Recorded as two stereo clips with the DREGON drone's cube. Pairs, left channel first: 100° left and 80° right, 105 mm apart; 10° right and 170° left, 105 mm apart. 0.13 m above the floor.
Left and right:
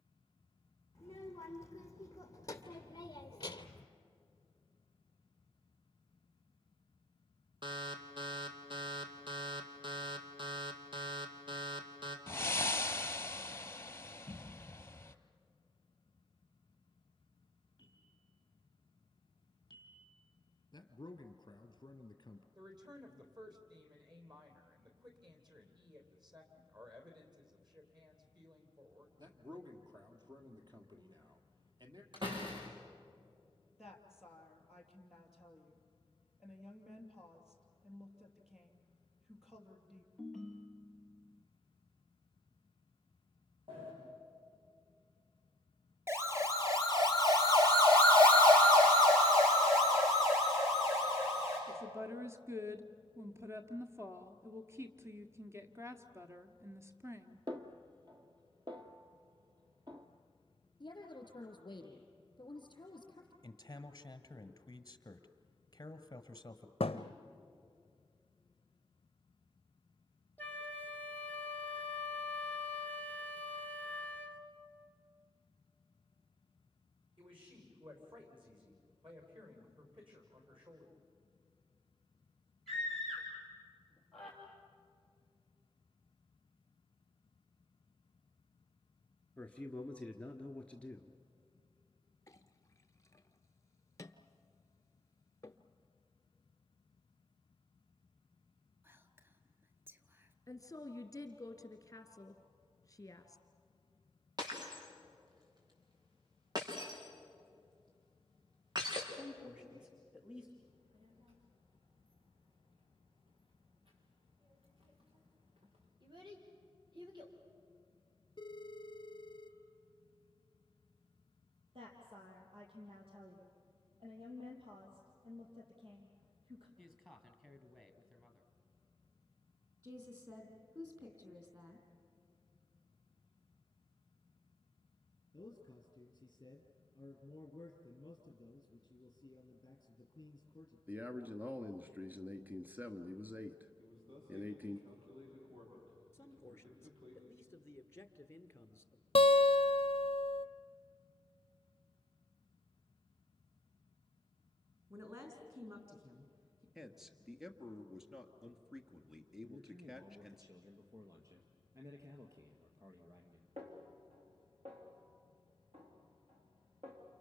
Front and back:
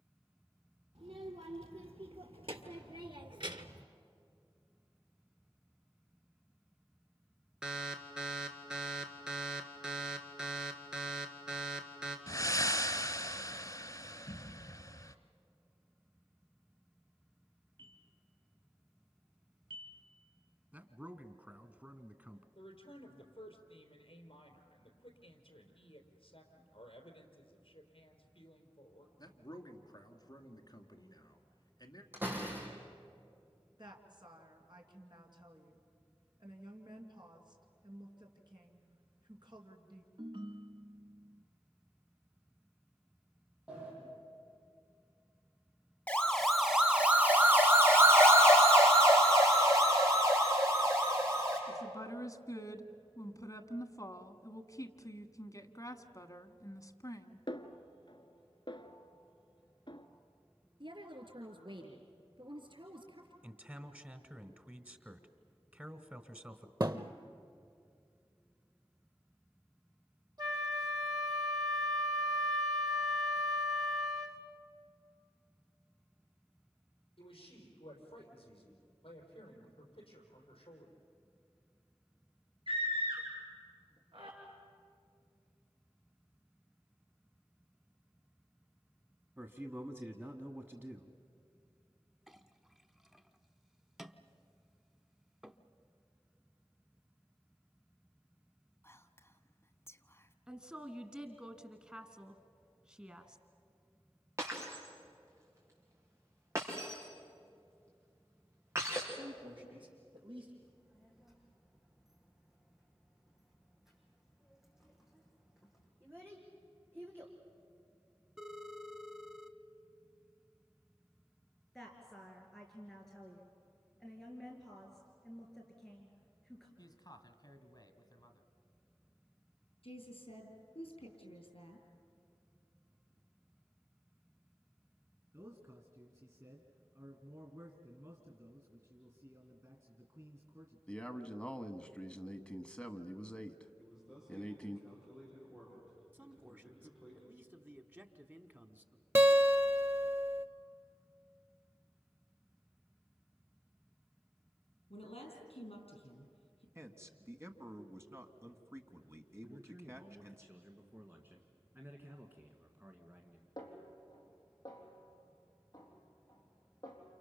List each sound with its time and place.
0.9 s a child speaking: 165° left, 3.5 m; by 3.9 s 130° left, 1.3 m
7.6 s an alarm: 110° right, 2 m
12.3 s breathing: 35° left, 0.9 m
17.8 s a bell: 145° left, 2.5 m
20.7 s a man speaking: 105° left, 1.4 m
22.6 s a woman speaking: 35° right, 3.5 m
29.2 s a man speaking: 50° right, 2 m
32.1 s a door slam: 120° right, 4.5 m
33.8 s a woman speaking: 165° right, 2.5 m
40.2 s a ringtone: 170° right, 0.9 m
43.7 s a sliding door: 110° right, 7 m
46.1 s a siren: 65° right, 2 m; by 51.6 s 135° right, 9 m
51.7 s a woman speaking: 35° right, 1.3 m
57.5 s a snare drum: 40° right, 1.4 m
60.8 s a woman speaking: 145° left, 4 m
63.4 s a man speaking: 105° left, 1.2 m
66.8 s a thud: 120° left, 1.0 m
70.4 s a flute: 160° left, 1.7 m
77.2 s a man speaking: 40° right, 6.5 m
82.7 s a scream: 170° right, 3 m
89.4 s a man speaking: 155° left, 1.2 m
92.3 s a clink: 90° left, 0.9 m
98.8 s whispering: 40° right, 1.2 m
100.5 s a woman speaking: 95° left, 1.7 m
104.4 s breaking glass: 130° right, 6 m
109.1 s a man speaking: 160° right, 7 m
110.6 s a child speaking: 105° right, 5.5 m
116.0 s a child speaking: 120° right, 6 m
118.4 s a phone ringing: 90° left, 1.1 m
121.8 s a woman speaking: 95° right, 3 m
126.8 s a man speaking: straight ahead, 1.8 m
129.8 s a woman speaking: 20° right, 4 m
135.3 s a man speaking: 125° left, 2 m
140.9 s a man speaking: 70° right, 1.1 m
143.8 s a man speaking: 105° right, 8 m
146.1 s a man speaking: 125° left, 1.1 m
149.2 s a guitar: 105° left, 0.8 m
154.9 s a woman speaking: 25° right, 4.5 m
156.8 s a man speaking: 160° right, 1.5 m
159.4 s a man speaking: 125° right, 1.6 m
163.6 s a snare drum: 65° right, 4 m